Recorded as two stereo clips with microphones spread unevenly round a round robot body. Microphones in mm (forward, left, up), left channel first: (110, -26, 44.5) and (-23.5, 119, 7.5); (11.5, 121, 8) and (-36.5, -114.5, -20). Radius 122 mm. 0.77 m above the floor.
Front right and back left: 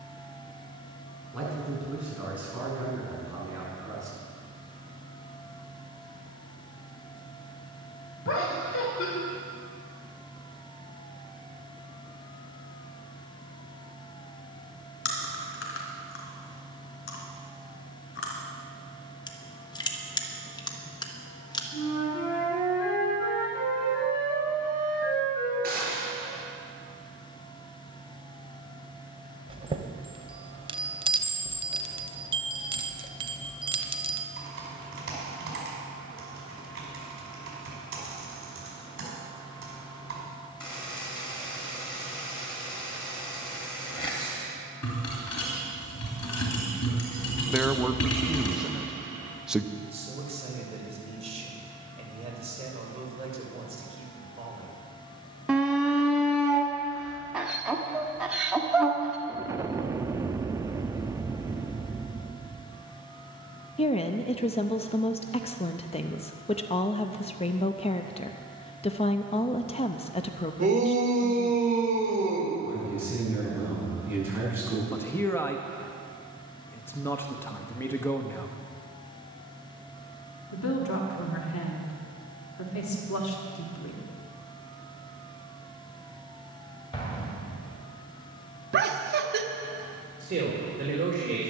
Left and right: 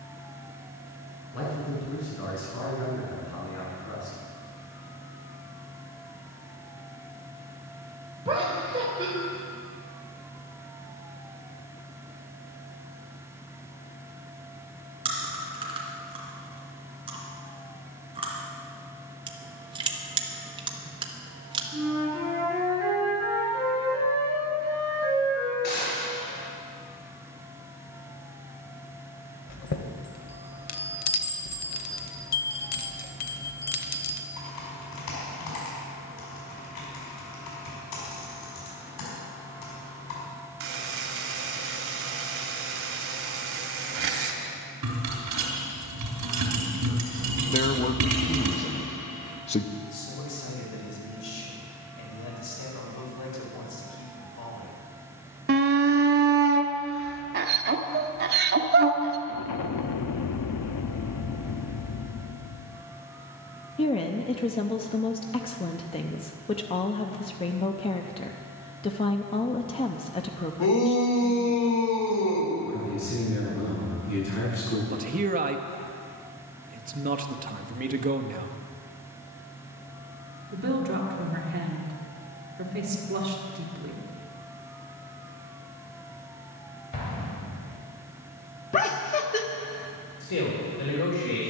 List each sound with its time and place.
1.3 s a man speaking: 45° left, 6.5 m; by 4.2 s 60° left, 7 m
8.2 s laughter: 30° right, 3.5 m
15.1 s chewing: 30° right, 2.5 m
19.3 s crushing: 115° right, 0.9 m
21.7 s a flute: 20° right, 6.5 m
25.6 s a gunshot: 85° left, 7 m
29.5 s a chime: 65° left, 1.1 m
34.4 s typing on a keyboard: 100° left, 5.5 m
40.6 s a buzzer: 120° right, 1.7 m
44.8 s a rattle: 80° right, 3.5 m
47.5 s a man speaking: 90° left, 0.6 m
49.8 s a man speaking: 75° left, 4 m
55.5 s a shout: 145° right, 1.0 m
59.3 s an explosion: 60° left, 0.6 m
63.8 s a woman speaking: 10° left, 0.7 m
70.6 s a shout: 85° left, 3.5 m
72.7 s a man speaking: 55° left, 7 m
74.9 s a man speaking: 135° right, 0.9 m
80.5 s a woman speaking: 60° right, 2 m
86.9 s an explosion: 20° left, 2.5 m
88.7 s laughter: 140° left, 1.4 m
90.2 s a man speaking: 90° left, 3 m